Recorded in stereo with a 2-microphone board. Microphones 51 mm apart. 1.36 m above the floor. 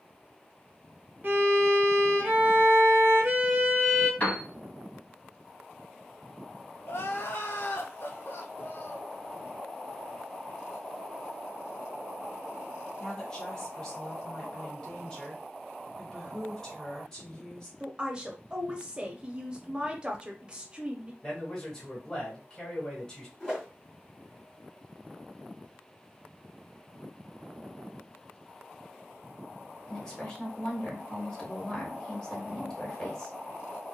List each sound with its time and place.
1.2 s a violin: 45° right (ahead or behind), 0.6 m
4.2 s a piano: 35° left (ahead or behind), 1.2 m
6.8 s crying: 50° left (ahead or behind), 0.5 m
13.0 s a woman speaking: 15° left (ahead or behind), 1.4 m
17.8 s a woman speaking: 25° right (ahead or behind), 0.7 m
21.2 s a man speaking: 15° left (ahead or behind), 1.4 m
23.4 s a whoosh: 10° left (ahead or behind), 1.6 m
29.9 s a woman speaking: 15° left (ahead or behind), 1.3 m